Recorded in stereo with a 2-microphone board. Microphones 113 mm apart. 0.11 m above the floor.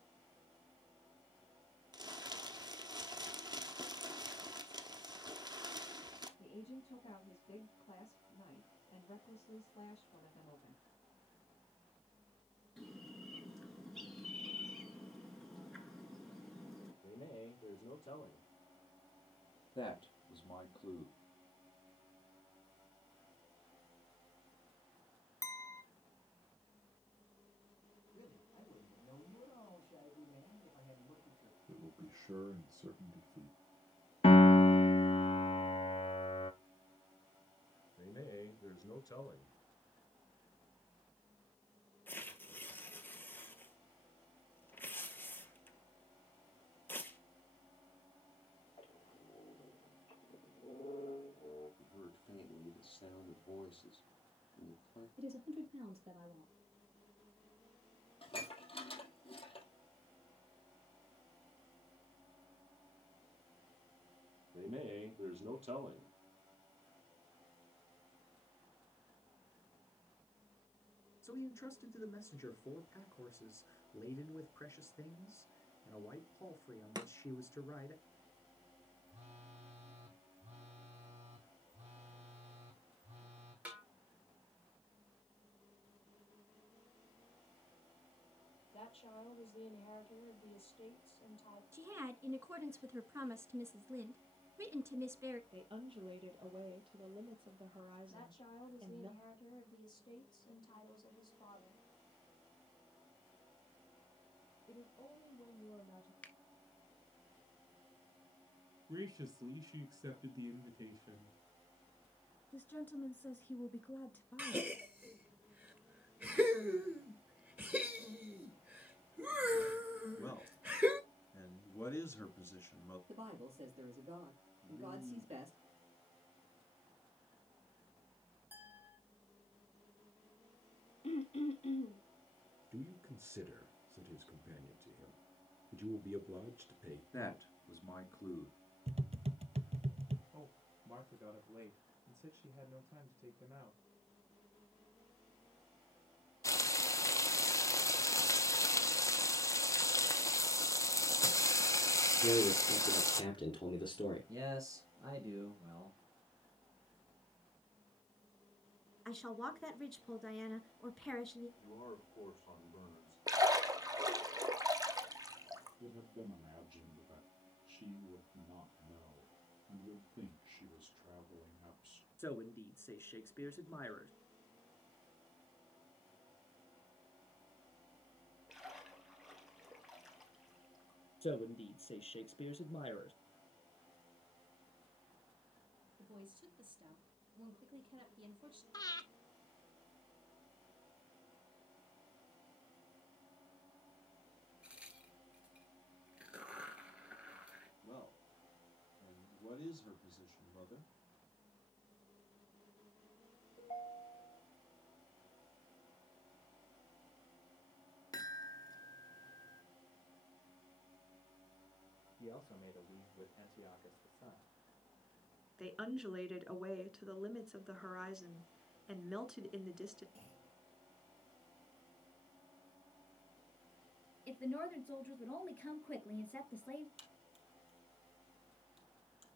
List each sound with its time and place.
1.9 s crumpling: 40° right (ahead or behind), 0.9 m
6.4 s a woman speaking: 65° left (ahead or behind), 5 m
12.8 s a bird: centre (ahead or behind), 1.9 m
17.0 s a man speaking: 50° left (ahead or behind), 5 m
19.8 s a man speaking: 45° left (ahead or behind), 3 m
25.4 s a clink: 25° left (ahead or behind), 0.8 m
28.1 s a man speaking: 30° left (ahead or behind), 4.5 m
31.7 s a man speaking: 35° right (ahead or behind), 2 m
34.2 s a piano: 60° left (ahead or behind), 0.7 m
38.0 s a man speaking: 35° left (ahead or behind), 1.5 m
42.1 s tearing paper: 15° left (ahead or behind), 1.1 m
48.8 s a squeak: 50° left (ahead or behind), 5.5 m
51.8 s a man speaking: 50° left (ahead or behind), 3 m
55.2 s a woman speaking: 65° right (ahead or behind), 3.5 m
58.2 s dishes clattering: 55° left (ahead or behind), 2.5 m
64.5 s a man speaking: 70° right (ahead or behind), 3 m
71.2 s a man speaking: 25° left (ahead or behind), 1.5 m
77.0 s chopping: 35° right (ahead or behind), 1.5 m
79.1 s a phone buzzing: 80° right, 2.5 m
83.7 s a snare drum: 15° right (ahead or behind), 2.5 m
88.7 s a woman speaking: 55° left (ahead or behind), 4 m
91.7 s a woman speaking: 25° right (ahead or behind), 1.1 m
95.5 s a woman speaking: 50° right (ahead or behind), 3 m
98.1 s a woman speaking: 40° left (ahead or behind), 4.5 m
104.7 s a woman speaking: 25° left (ahead or behind), 2.5 m
106.2 s a finger snap: 15° left (ahead or behind), 1.0 m
108.9 s a man speaking: 35° right (ahead or behind), 2.5 m
112.5 s a woman speaking: 15° left (ahead or behind), 1.7 m
114.4 s a gasp: 15° right (ahead or behind), 1.7 m
120.2 s a man speaking: 20° left (ahead or behind), 1.3 m
123.1 s a woman speaking: 65° right (ahead or behind), 3 m
124.6 s a man speaking: 5° right (ahead or behind), 1.1 m
128.5 s a clink: 20° right (ahead or behind), 2.5 m
131.0 s throat clearing: 75° left (ahead or behind), 1.1 m
132.7 s a man speaking: 20° right (ahead or behind), 1.3 m
137.1 s a man speaking: 25° left (ahead or behind), 1.9 m
138.9 s tapping: 65° right (ahead or behind), 0.5 m
140.3 s a man speaking: 25° right (ahead or behind), 2.5 m
146.4 s frying: 25° left (ahead or behind), 0.7 m
152.2 s a man speaking: 45° left (ahead or behind), 2 m
154.3 s a man speaking: 30° right (ahead or behind), 2.5 m
159.1 s a woman speaking: 5° left (ahead or behind), 1.5 m
161.6 s a man speaking: 55° left (ahead or behind), 6 m
163.3 s a splash: 35° right (ahead or behind), 0.7 m
165.8 s a man speaking: 45° right (ahead or behind), 1.9 m
172.2 s a man speaking: 20° left (ahead or behind), 1.2 m
178.5 s a splash: 5° right (ahead or behind), 2 m
181.2 s a man speaking: 60° left (ahead or behind), 2.5 m
186.0 s a woman speaking: 45° right (ahead or behind), 2.5 m
188.7 s breathing: 35° left (ahead or behind), 0.6 m
194.6 s a crack: 10° right (ahead or behind), 1.6 m
197.8 s a man speaking: 45° left (ahead or behind), 4.5 m
203.6 s a ringtone: 65° left (ahead or behind), 5.5 m
208.1 s a chime: 35° left (ahead or behind), 1.5 m
212.2 s a man speaking: 35° left (ahead or behind), 2 m
215.6 s a woman speaking: 5° right (ahead or behind), 1.1 m
220.2 s a clunk: 65° right (ahead or behind), 4 m
224.3 s a woman speaking: 15° left (ahead or behind), 2.5 m
227.0 s a crack: 60° right (ahead or behind), 2.5 m